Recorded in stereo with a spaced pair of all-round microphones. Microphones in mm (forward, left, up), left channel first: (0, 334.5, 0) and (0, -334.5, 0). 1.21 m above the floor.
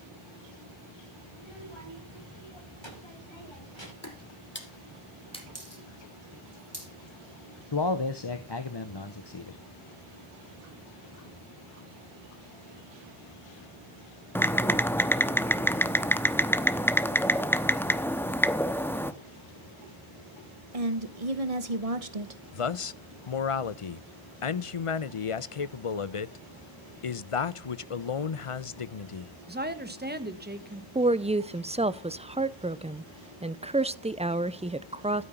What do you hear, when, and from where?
1.3 s a child speaking: 45° left (ahead or behind), 5.5 m
4.0 s footsteps: 25° left (ahead or behind), 2.5 m; by 5.5 s 5° left (ahead or behind), 2.5 m
5.5 s a dropped coin: 25° right (ahead or behind), 3.5 m
7.7 s a man speaking: 40° left (ahead or behind), 0.9 m
14.3 s typing on a keyboard: 5° left (ahead or behind), 0.7 m
20.7 s a woman speaking: 65° right (ahead or behind), 1.3 m
22.5 s a man speaking: 55° left (ahead or behind), 0.7 m
29.5 s a woman speaking: 15° right (ahead or behind), 1.3 m
30.9 s a woman speaking: 10° right (ahead or behind), 0.5 m